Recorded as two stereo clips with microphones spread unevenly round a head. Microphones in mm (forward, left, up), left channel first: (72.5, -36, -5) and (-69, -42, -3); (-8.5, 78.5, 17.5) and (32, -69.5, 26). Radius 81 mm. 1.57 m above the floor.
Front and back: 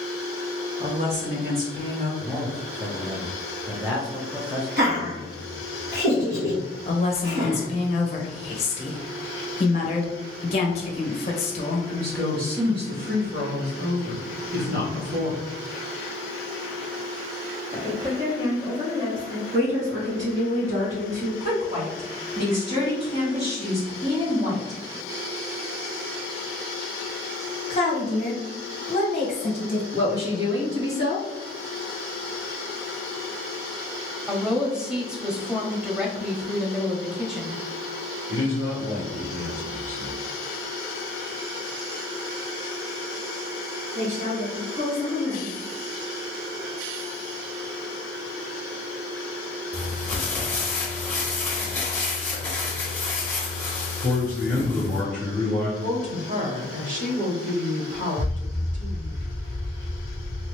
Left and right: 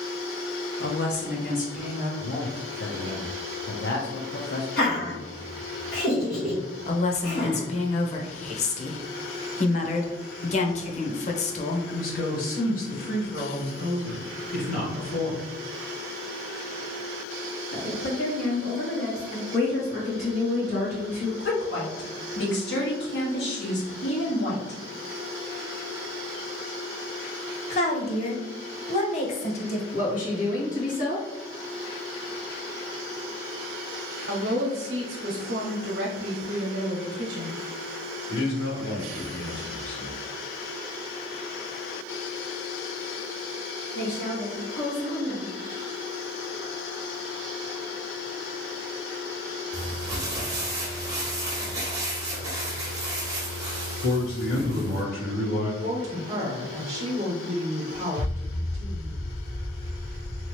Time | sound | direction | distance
0.8 | a woman speaking | 115° left | 0.8 m
2.2 | a man speaking | 105° left | 0.6 m
4.8 | laughter | 145° left | 1.7 m
6.8 | a woman speaking | 60° left | 0.8 m
11.9 | a woman speaking | 140° left | 1.4 m
17.7 | a woman speaking | 115° left | 1.4 m
19.5 | a woman speaking | 150° left | 1.6 m
21.4 | a woman speaking | 130° left | 1.7 m
27.7 | a woman speaking | 60° left | 1.0 m
29.9 | a woman speaking | 150° left | 2.0 m
34.3 | a woman speaking | 90° right | 0.8 m
38.3 | a man speaking | 105° left | 1.6 m
44.0 | a woman speaking | 130° left | 1.5 m
49.7 | crumpling | 55° right | 1.0 m
54.0 | a man speaking | 80° left | 1.3 m
55.8 | a woman speaking | 145° right | 1.0 m
58.2 | an explosion | 130° left | 0.9 m